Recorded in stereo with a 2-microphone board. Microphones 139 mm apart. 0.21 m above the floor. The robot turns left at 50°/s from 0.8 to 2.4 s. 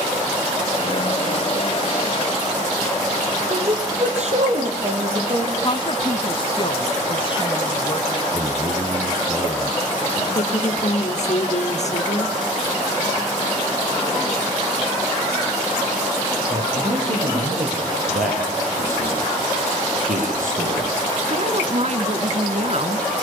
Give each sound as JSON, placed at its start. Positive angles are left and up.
{"t": 3.5, "sound": "a woman speaking", "side_deg": -55, "distance_m": 5.5}
{"t": 5.6, "sound": "a woman speaking", "side_deg": 40, "distance_m": 1.3}
{"t": 8.3, "sound": "a man speaking", "side_deg": -35, "distance_m": 2.5}
{"t": 10.3, "sound": "a woman speaking", "side_deg": 55, "distance_m": 3.5}
{"t": 16.5, "sound": "a man speaking", "side_deg": -60, "distance_m": 7.0}
{"t": 18.1, "sound": "a man speaking", "side_deg": -70, "distance_m": 7.5}
{"t": 21.3, "sound": "a woman speaking", "side_deg": -55, "distance_m": 1.8}